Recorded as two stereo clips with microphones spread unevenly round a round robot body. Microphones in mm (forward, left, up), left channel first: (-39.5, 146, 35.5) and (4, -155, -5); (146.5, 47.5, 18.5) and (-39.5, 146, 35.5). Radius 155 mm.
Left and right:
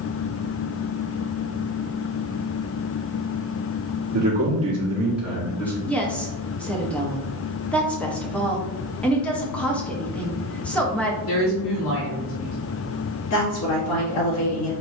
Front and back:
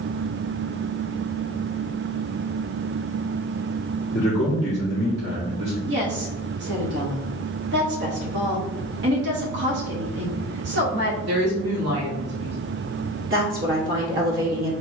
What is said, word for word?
The Dragondes, in the meantime, just... Yes, said Adela. That's best of all. And it doesn't cost anything. So, but... There is a moonlight in this music. That's what I find elevating in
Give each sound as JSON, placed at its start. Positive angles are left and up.
{"t": 4.1, "sound": "a man speaking", "azimuth_deg": -125, "distance_m": 1.3}
{"t": 5.9, "sound": "a woman speaking", "azimuth_deg": -170, "distance_m": 0.8}
{"t": 11.3, "sound": "a woman speaking", "azimuth_deg": 145, "distance_m": 1.5}
{"t": 13.3, "sound": "a woman speaking", "azimuth_deg": 135, "distance_m": 1.2}